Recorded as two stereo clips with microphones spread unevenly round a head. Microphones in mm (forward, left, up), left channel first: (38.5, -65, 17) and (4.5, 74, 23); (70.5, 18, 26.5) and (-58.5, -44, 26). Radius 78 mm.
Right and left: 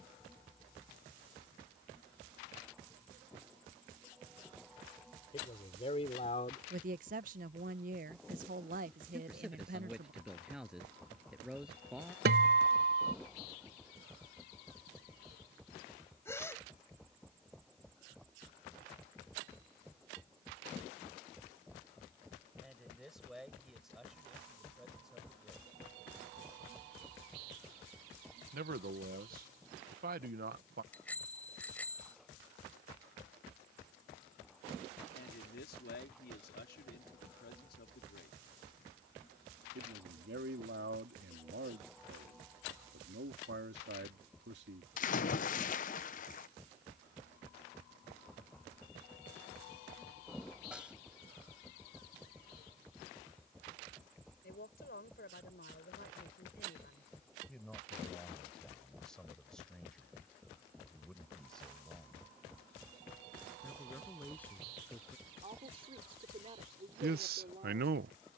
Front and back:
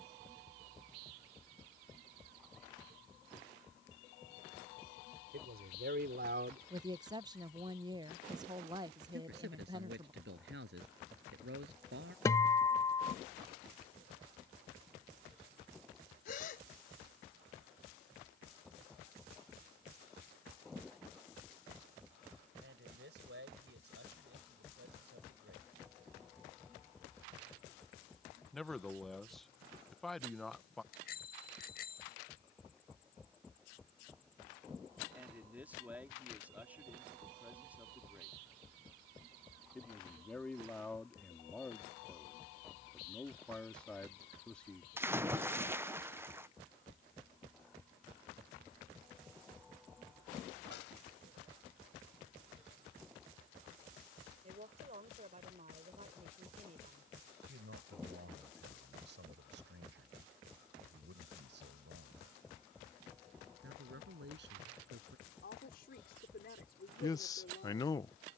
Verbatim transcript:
It was a very loud... With the exception of one year, his whole life is hid in impenetrable... to build houses that rose far... And in this way, he is ushered into the presence of the Lord. Nevertheless, if I do not... This way he is ushered into the presence of the great. It was a very loud and large blaze, but no fireside perceived it. They walked along for about a mile without meeting anyone. He had not been long in town, and some of it a stranger. He wouldn't be so long. But the revelation was that awful shrieks to fanatics were yes, I know.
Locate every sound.
5.3 s a man speaking: 135° right; by 6.6 s 130° right
6.7 s a woman speaking: 140° left
9.1 s a man speaking: 170° right
12.2 s a guitar: 95° left
16.2 s a gasp: 5° right
22.6 s a man speaking: 170° right
28.5 s a man speaking: 115° left
30.9 s a bicycle bell: 5° left
35.1 s a man speaking: 75° right
39.8 s a man speaking: 110° left
45.0 s a splash: 80° right
50.7 s a snare drum: 20° left
54.4 s a woman speaking: 110° right
57.5 s a man speaking: 160° right
63.6 s a man speaking: 155° right
65.3 s a woman speaking: 55° left
67.0 s a man speaking: 95° left